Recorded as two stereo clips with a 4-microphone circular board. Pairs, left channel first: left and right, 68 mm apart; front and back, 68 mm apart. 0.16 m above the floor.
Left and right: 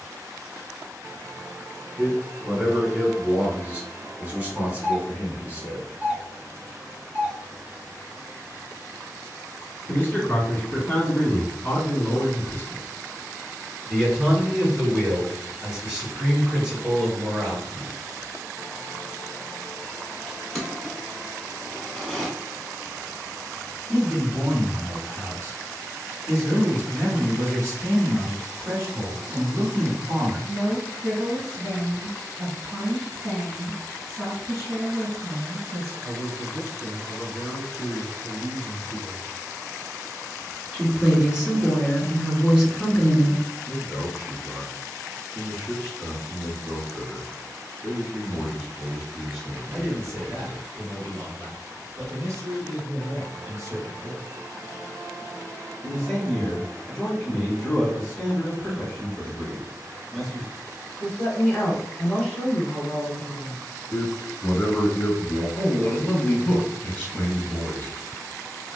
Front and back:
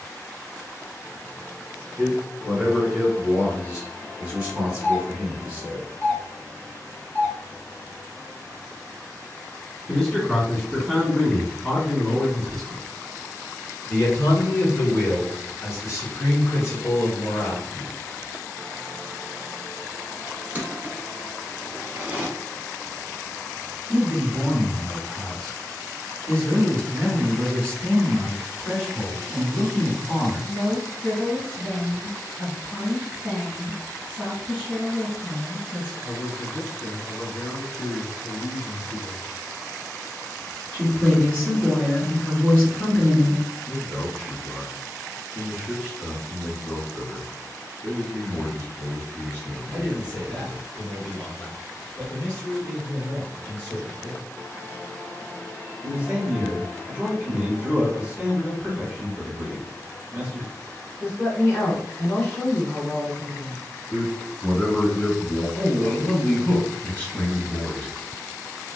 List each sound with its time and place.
2.0 s a man speaking: 130° right, 1.1 m
4.8 s a doorbell: 50° right, 1.6 m
9.9 s a man speaking: 65° left, 1.7 m
13.9 s a man speaking: 15° right, 1.4 m
20.3 s crushing: 170° left, 0.9 m
23.9 s a man speaking: 65° right, 2.0 m
30.5 s a woman speaking: 90° right, 1.5 m
36.0 s a man speaking: 10° left, 1.5 m
40.7 s a woman speaking: 20° right, 1.5 m
43.7 s a man speaking: 25° right, 1.2 m
49.7 s a man speaking: 60° right, 1.9 m
55.8 s a man speaking: 165° left, 1.5 m
61.0 s a woman speaking: 30° left, 1.3 m
63.9 s a man speaking: 65° left, 1.8 m
65.5 s a man speaking: 50° left, 1.3 m